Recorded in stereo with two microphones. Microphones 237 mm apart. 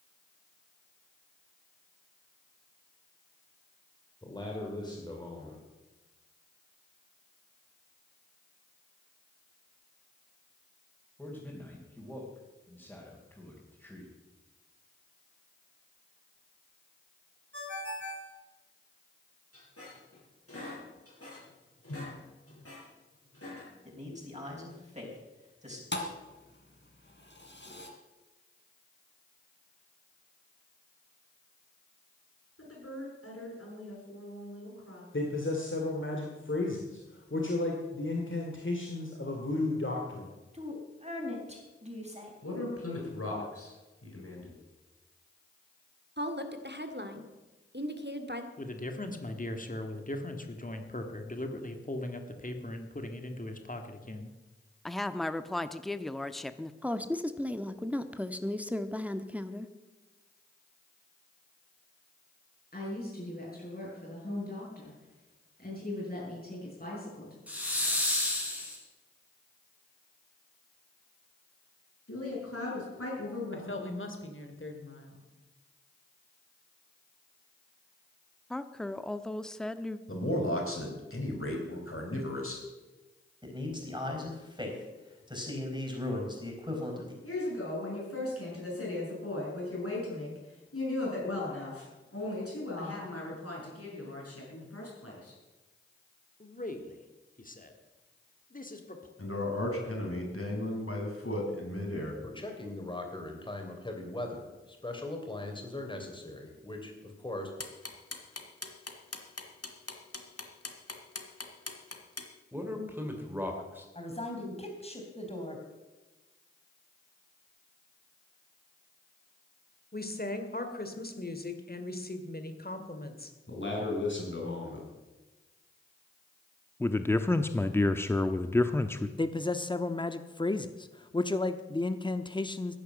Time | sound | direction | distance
4.2 | a man speaking | 15° left (ahead or behind) | 2.5 m
11.2 | a man speaking | 5° left (ahead or behind) | 3 m
17.5 | a ringtone | 50° right (ahead or behind) | 3 m
19.5 | a squeak | 75° left (ahead or behind) | 9 m
23.9 | a man speaking | 30° right (ahead or behind) | 4 m
25.9 | a thud | 50° left (ahead or behind) | 2 m
32.6 | a woman speaking | 75° left (ahead or behind) | 7 m
35.1 | a man speaking | 55° left (ahead or behind) | 2 m
40.5 | a woman speaking | 25° right (ahead or behind) | 4 m
42.4 | a man speaking | 75° left (ahead or behind) | 7.5 m
46.2 | a woman speaking | 45° right (ahead or behind) | 1.6 m
48.6 | a man speaking | 35° left (ahead or behind) | 1.5 m
54.9 | a woman speaking | centre (ahead or behind) | 0.7 m
56.8 | a woman speaking | 5° right (ahead or behind) | 0.9 m
62.7 | a woman speaking | 40° left (ahead or behind) | 8.5 m
67.5 | a hiss | 5° right (ahead or behind) | 5 m
72.1 | a woman speaking | 85° left | 7.5 m
73.5 | a woman speaking | 55° left (ahead or behind) | 2 m
78.5 | a woman speaking | 5° left (ahead or behind) | 0.7 m
80.1 | a man speaking | 65° left (ahead or behind) | 4 m
83.4 | a man speaking | 20° right (ahead or behind) | 4 m
87.2 | a woman speaking | 70° left (ahead or behind) | 7.5 m
92.8 | a woman speaking | 80° left | 6 m
96.4 | a man speaking | 35° left (ahead or behind) | 1.7 m
99.2 | a man speaking | 70° left (ahead or behind) | 3.5 m
102.2 | a man speaking | 20° left (ahead or behind) | 2.5 m
107.6 | ticking | 90° left | 1.6 m
112.5 | a man speaking | 10° right (ahead or behind) | 2.5 m
114.0 | a woman speaking | 25° left (ahead or behind) | 3.5 m
119.9 | a woman speaking | 40° left (ahead or behind) | 1.7 m
123.5 | a man speaking | 50° left (ahead or behind) | 4.5 m
126.8 | a man speaking | 10° left (ahead or behind) | 0.7 m
129.2 | a man speaking | 20° left (ahead or behind) | 0.7 m